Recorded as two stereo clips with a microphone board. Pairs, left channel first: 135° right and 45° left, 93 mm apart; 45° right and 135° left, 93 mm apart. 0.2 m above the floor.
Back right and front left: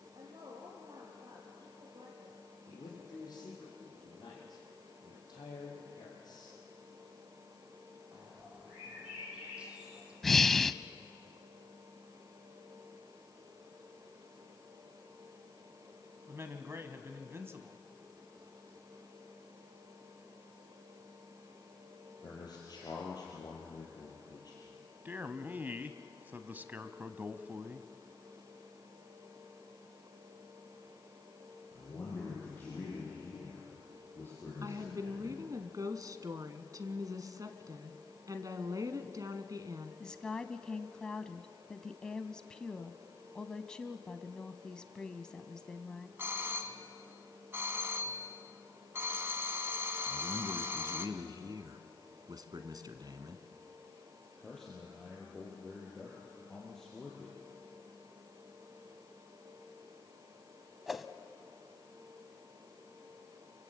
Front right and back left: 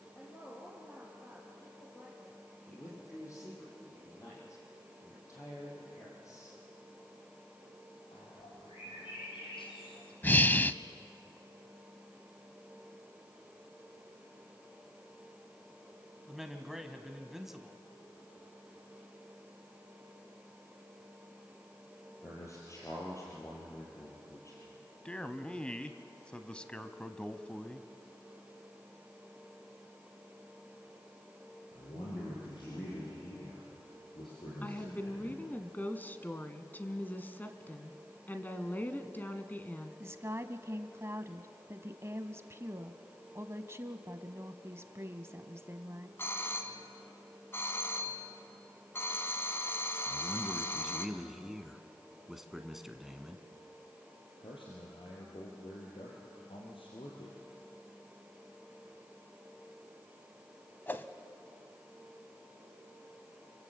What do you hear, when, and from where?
0.1 s a woman speaking: 20° left, 4.5 m
2.7 s a man speaking: 95° right, 6.5 m
8.1 s a bird: 30° right, 7 m
10.2 s breathing: 55° right, 0.6 m
16.3 s a man speaking: 50° left, 1.8 m
22.2 s a man speaking: 95° right, 4.5 m
25.1 s a man speaking: 15° left, 1.0 m
31.7 s a man speaking: 70° right, 7.5 m
34.6 s a woman speaking: 20° left, 1.5 m
40.0 s a woman speaking: 150° left, 1.1 m
46.2 s a doorbell: straight ahead, 1.9 m
50.1 s a man speaking: 50° left, 1.7 m
54.4 s a man speaking: 50° right, 4.5 m
60.9 s a whoosh: 40° right, 1.1 m